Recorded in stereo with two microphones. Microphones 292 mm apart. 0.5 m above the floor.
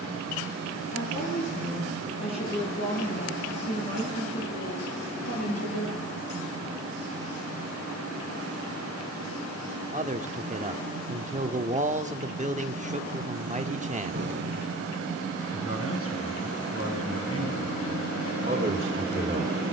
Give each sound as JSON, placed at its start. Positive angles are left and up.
{"t": 0.9, "sound": "a woman speaking", "side_deg": 65, "distance_m": 7.5}
{"t": 9.9, "sound": "a man speaking", "side_deg": -25, "distance_m": 0.9}
{"t": 14.1, "sound": "an explosion", "side_deg": -40, "distance_m": 1.5}
{"t": 15.5, "sound": "a man speaking", "side_deg": 50, "distance_m": 4.0}
{"t": 18.4, "sound": "a man speaking", "side_deg": -25, "distance_m": 2.0}